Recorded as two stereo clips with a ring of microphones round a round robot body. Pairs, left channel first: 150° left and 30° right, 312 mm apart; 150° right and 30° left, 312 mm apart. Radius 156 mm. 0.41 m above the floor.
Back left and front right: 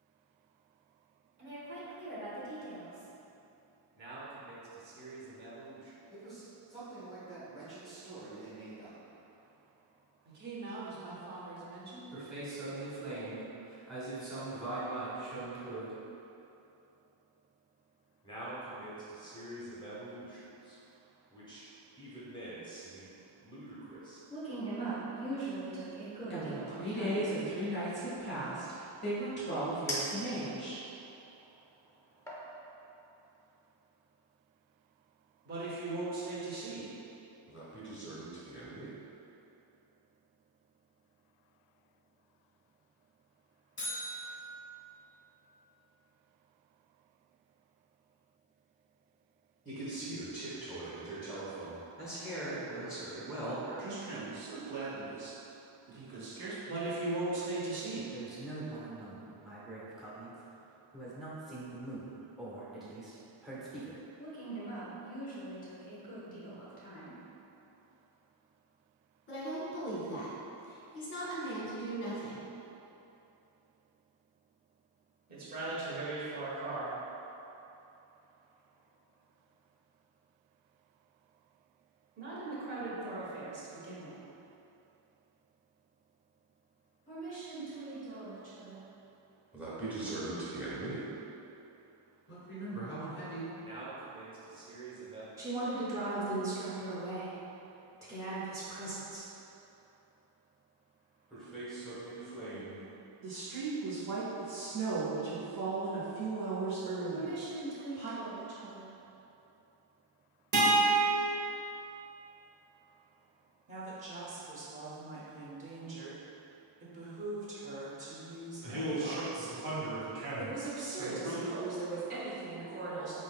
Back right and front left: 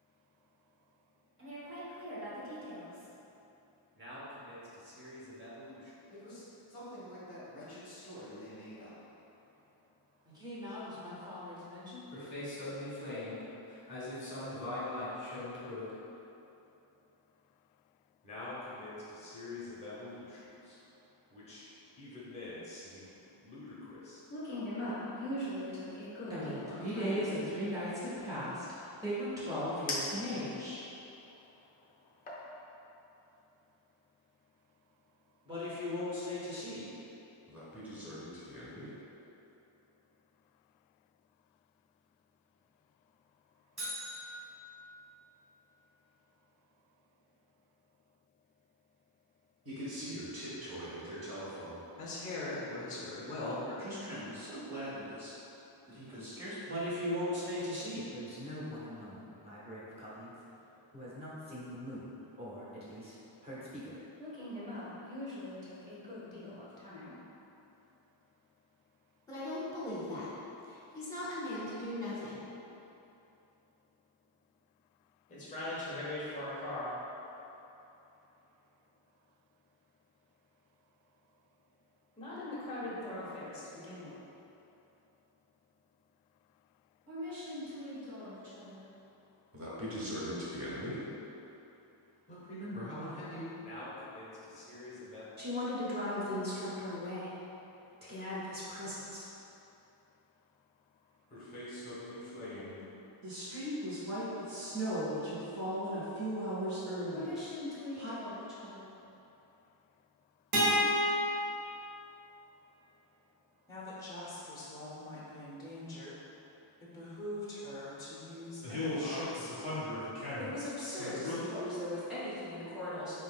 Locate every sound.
1.4 s a woman speaking: 5° left, 1.1 m
4.0 s a man speaking: straight ahead, 1.0 m
6.1 s a man speaking: 120° right, 1.3 m
10.2 s a woman speaking: 35° right, 0.9 m
12.1 s a man speaking: 120° right, 1.8 m
18.2 s a man speaking: 160° right, 0.9 m
24.3 s a woman speaking: 155° right, 1.4 m
26.3 s a woman speaking: 105° left, 1.6 m
29.9 s a clink: 140° right, 0.6 m
35.5 s a man speaking: 30° right, 1.0 m
37.5 s a man speaking: 115° left, 1.2 m
43.8 s a buzzer: 95° left, 1.8 m
49.6 s a man speaking: 65° left, 1.5 m
52.0 s a man speaking: 115° right, 0.8 m
53.7 s a man speaking: 50° right, 1.6 m
56.7 s a man speaking: 5° right, 1.2 m
58.1 s a man speaking: 55° left, 0.8 m
64.2 s a woman speaking: 95° left, 1.2 m
69.3 s a woman speaking: 140° left, 1.1 m
75.3 s a man speaking: 90° right, 1.2 m
82.2 s a woman speaking: 80° right, 1.2 m
87.1 s a woman speaking: 25° left, 1.7 m
89.5 s a man speaking: 55° left, 1.1 m
92.3 s a man speaking: 160° left, 1.1 m
93.6 s a man speaking: 95° right, 1.1 m
95.4 s a woman speaking: 40° left, 1.2 m
101.3 s a man speaking: 125° right, 1.2 m
103.2 s a woman speaking: 10° left, 1.4 m
107.1 s a woman speaking: 60° right, 1.5 m
110.5 s a guitar: 20° left, 1.3 m
113.7 s a woman speaking: 80° right, 0.9 m
118.6 s a man speaking: 30° right, 1.7 m
120.4 s a woman speaking: 55° right, 0.8 m